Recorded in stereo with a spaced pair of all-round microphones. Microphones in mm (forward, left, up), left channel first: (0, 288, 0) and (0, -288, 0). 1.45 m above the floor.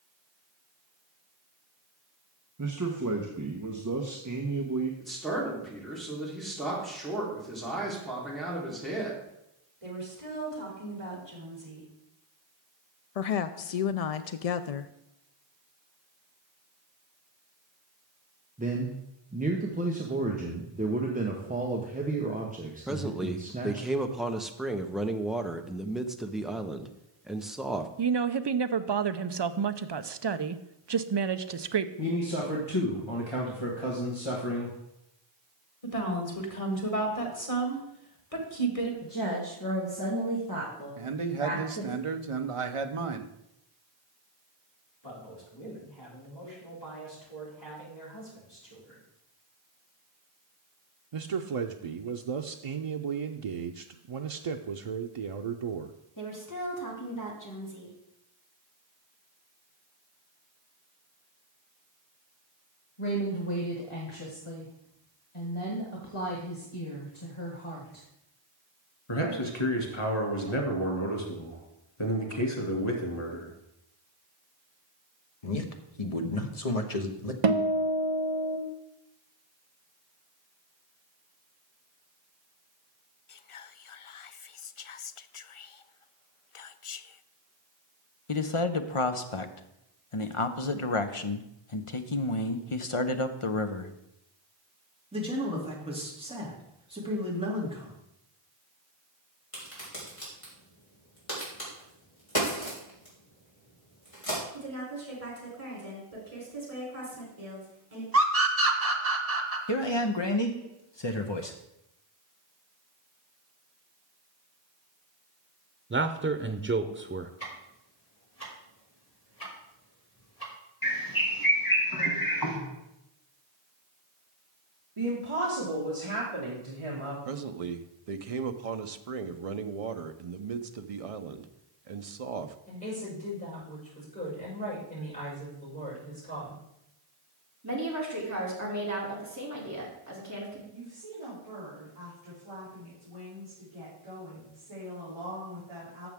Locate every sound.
2.6 s a man speaking: 30° right (ahead or behind), 1.0 m
5.0 s a man speaking: centre (ahead or behind), 3.5 m
9.8 s a woman speaking: 60° right (ahead or behind), 3.5 m
13.2 s a woman speaking: 75° left (ahead or behind), 0.5 m
18.6 s a man speaking: 15° right (ahead or behind), 1.0 m
22.9 s a man speaking: centre (ahead or behind), 0.8 m
28.0 s a woman speaking: 45° right (ahead or behind), 0.6 m
32.0 s a man speaking: 50° left (ahead or behind), 1.8 m
35.8 s a woman speaking: 70° left (ahead or behind), 2 m
39.0 s a woman speaking: 35° left (ahead or behind), 2 m
41.0 s a man speaking: 60° right (ahead or behind), 0.9 m
45.0 s a man speaking: 45° left (ahead or behind), 5.5 m
51.1 s a man speaking: 65° right (ahead or behind), 0.6 m
56.2 s a woman speaking: 30° left (ahead or behind), 2.5 m
63.0 s a woman speaking: 55° left (ahead or behind), 1.5 m
69.1 s a man speaking: 55° left (ahead or behind), 2.5 m
75.4 s a man speaking: 75° left (ahead or behind), 1.2 m
77.4 s a guitar: 65° right (ahead or behind), 1.1 m
83.3 s whispering: 60° left (ahead or behind), 0.5 m
88.3 s a man speaking: 60° left (ahead or behind), 0.8 m
95.1 s a man speaking: 10° right (ahead or behind), 2.5 m
99.5 s a crack: 65° left (ahead or behind), 4 m
104.5 s a woman speaking: 75° right (ahead or behind), 4 m
108.1 s a scream: 85° right, 1.8 m
109.7 s a man speaking: 45° left (ahead or behind), 0.8 m
115.9 s a man speaking: 20° right (ahead or behind), 0.5 m
117.4 s ticking: 85° left, 3 m
120.8 s a bird: 35° left (ahead or behind), 1.4 m
125.0 s a woman speaking: 55° right (ahead or behind), 1.8 m
127.2 s a man speaking: 70° right (ahead or behind), 0.8 m
132.7 s a woman speaking: 15° left (ahead or behind), 6 m
137.6 s a woman speaking: 25° right (ahead or behind), 3 m
140.7 s a woman speaking: 45° right (ahead or behind), 5 m